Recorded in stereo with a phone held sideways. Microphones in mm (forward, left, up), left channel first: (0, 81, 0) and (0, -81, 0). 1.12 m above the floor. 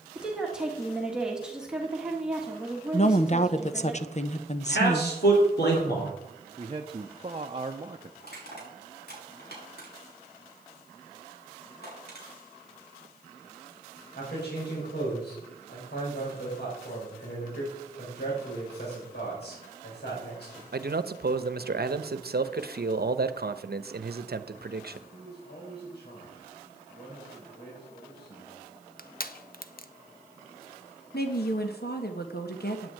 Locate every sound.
0.1 s a woman speaking: 5° right (ahead or behind), 1.7 m
2.9 s a woman speaking: 45° left (ahead or behind), 0.7 m
4.7 s a man speaking: 85° left, 3 m
6.6 s a man speaking: 35° right (ahead or behind), 0.7 m
8.2 s crushing: 80° left, 6.5 m
14.2 s a man speaking: 85° left, 5 m
20.7 s a man speaking: 70° right (ahead or behind), 0.8 m
25.1 s a man speaking: 85° left, 4.5 m
29.0 s crushing: 60° left (ahead or behind), 0.6 m
31.1 s a woman speaking: 70° left (ahead or behind), 1.1 m